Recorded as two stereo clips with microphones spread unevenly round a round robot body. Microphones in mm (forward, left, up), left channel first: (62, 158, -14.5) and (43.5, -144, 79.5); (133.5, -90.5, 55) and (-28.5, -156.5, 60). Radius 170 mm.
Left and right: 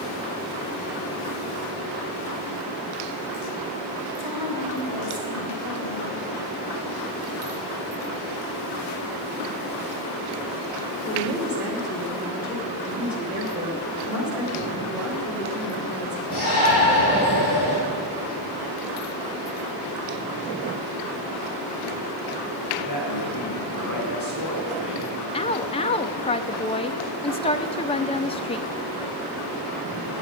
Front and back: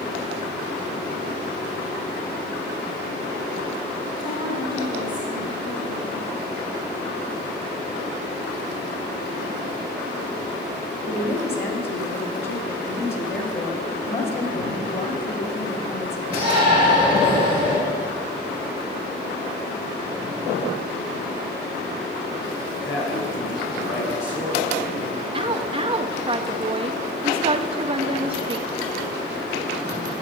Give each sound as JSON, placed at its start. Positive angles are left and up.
{"t": 4.2, "sound": "a woman speaking", "azimuth_deg": 75, "distance_m": 3.5}
{"t": 11.0, "sound": "a woman speaking", "azimuth_deg": -5, "distance_m": 2.5}
{"t": 16.3, "sound": "a shout", "azimuth_deg": 90, "distance_m": 4.0}
{"t": 22.8, "sound": "a man speaking", "azimuth_deg": 55, "distance_m": 6.5}
{"t": 25.3, "sound": "a woman speaking", "azimuth_deg": 145, "distance_m": 0.6}